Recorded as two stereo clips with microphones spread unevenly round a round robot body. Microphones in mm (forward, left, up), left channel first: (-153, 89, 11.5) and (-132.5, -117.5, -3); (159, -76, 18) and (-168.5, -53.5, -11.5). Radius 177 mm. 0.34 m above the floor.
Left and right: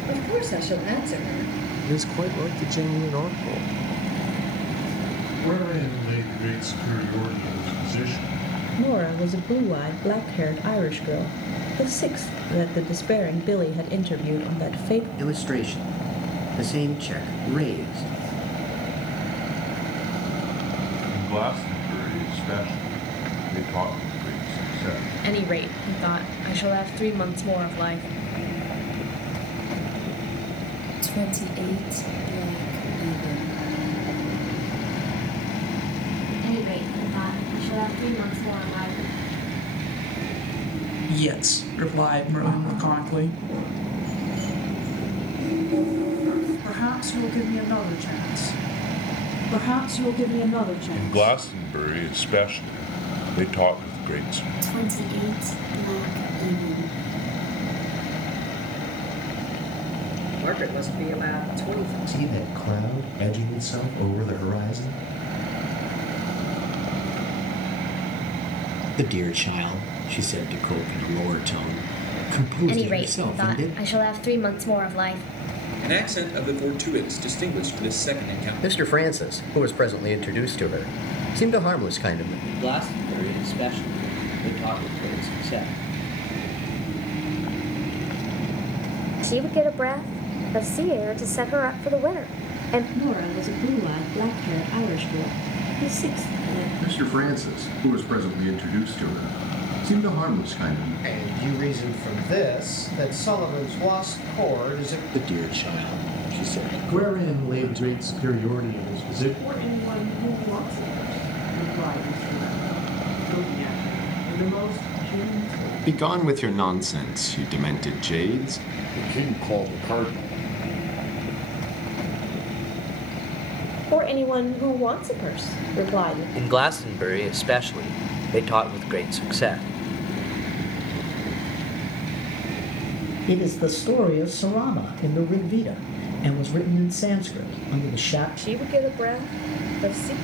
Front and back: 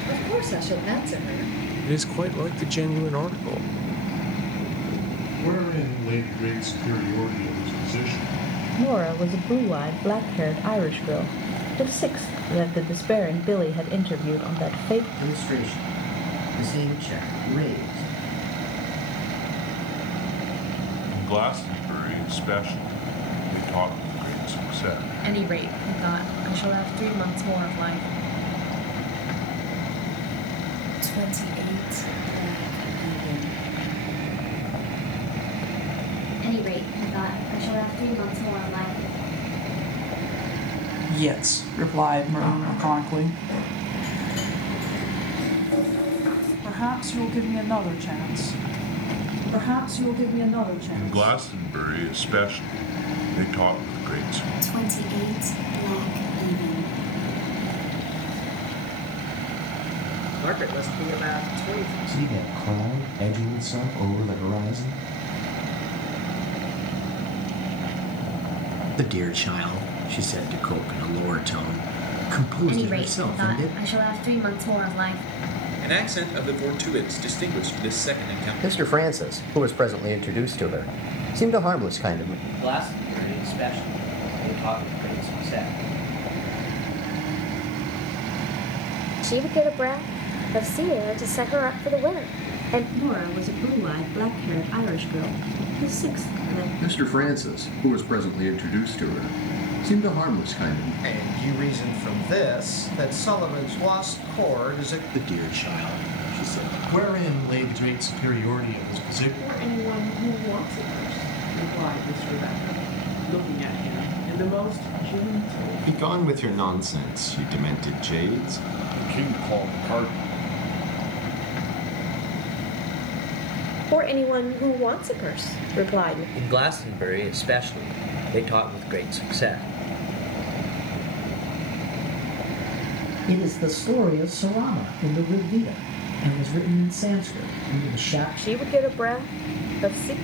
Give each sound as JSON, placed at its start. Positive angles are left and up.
{"t": 0.1, "sound": "a woman speaking", "azimuth_deg": -130, "distance_m": 6.0}
{"t": 1.9, "sound": "a man speaking", "azimuth_deg": -105, "distance_m": 1.0}
{"t": 5.4, "sound": "a man speaking", "azimuth_deg": 65, "distance_m": 8.5}
{"t": 8.8, "sound": "a woman speaking", "azimuth_deg": 85, "distance_m": 1.3}
{"t": 15.2, "sound": "a man speaking", "azimuth_deg": -175, "distance_m": 4.0}
{"t": 21.1, "sound": "a man speaking", "azimuth_deg": -5, "distance_m": 2.0}
{"t": 25.2, "sound": "a woman speaking", "azimuth_deg": 125, "distance_m": 1.5}
{"t": 31.0, "sound": "a woman speaking", "azimuth_deg": 165, "distance_m": 7.0}
{"t": 36.4, "sound": "a woman speaking", "azimuth_deg": 60, "distance_m": 7.5}
{"t": 41.1, "sound": "a woman speaking", "azimuth_deg": 95, "distance_m": 1.9}
{"t": 42.4, "sound": "a running tap", "azimuth_deg": -10, "distance_m": 4.0}
{"t": 46.6, "sound": "a woman speaking", "azimuth_deg": 90, "distance_m": 2.5}
{"t": 49.5, "sound": "a woman speaking", "azimuth_deg": 160, "distance_m": 4.5}
{"t": 50.9, "sound": "a man speaking", "azimuth_deg": 135, "distance_m": 1.5}
{"t": 54.6, "sound": "a woman speaking", "azimuth_deg": -45, "distance_m": 3.0}
{"t": 60.4, "sound": "a man speaking", "azimuth_deg": -125, "distance_m": 5.5}
{"t": 62.1, "sound": "a man speaking", "azimuth_deg": 100, "distance_m": 2.5}
{"t": 69.0, "sound": "a man speaking", "azimuth_deg": -135, "distance_m": 3.0}
{"t": 72.7, "sound": "a woman speaking", "azimuth_deg": 125, "distance_m": 1.9}
{"t": 75.8, "sound": "a man speaking", "azimuth_deg": -130, "distance_m": 6.0}
{"t": 78.6, "sound": "a man speaking", "azimuth_deg": 100, "distance_m": 1.2}
{"t": 82.5, "sound": "a man speaking", "azimuth_deg": 160, "distance_m": 7.0}
{"t": 89.2, "sound": "a woman speaking", "azimuth_deg": -130, "distance_m": 0.9}
{"t": 93.0, "sound": "a woman speaking", "azimuth_deg": -140, "distance_m": 4.5}
{"t": 96.8, "sound": "a man speaking", "azimuth_deg": -60, "distance_m": 2.5}
{"t": 101.0, "sound": "a man speaking", "azimuth_deg": 45, "distance_m": 2.0}
{"t": 105.1, "sound": "a man speaking", "azimuth_deg": -150, "distance_m": 5.0}
{"t": 106.9, "sound": "a man speaking", "azimuth_deg": 15, "distance_m": 4.0}
{"t": 109.4, "sound": "a woman speaking", "azimuth_deg": 60, "distance_m": 5.5}
{"t": 115.9, "sound": "a man speaking", "azimuth_deg": -175, "distance_m": 3.0}
{"t": 119.0, "sound": "a man speaking", "azimuth_deg": 165, "distance_m": 6.0}
{"t": 123.9, "sound": "a woman speaking", "azimuth_deg": 50, "distance_m": 1.4}
{"t": 126.3, "sound": "a man speaking", "azimuth_deg": -170, "distance_m": 1.6}
{"t": 133.3, "sound": "a man speaking", "azimuth_deg": 120, "distance_m": 1.5}
{"t": 138.4, "sound": "a woman speaking", "azimuth_deg": -95, "distance_m": 1.0}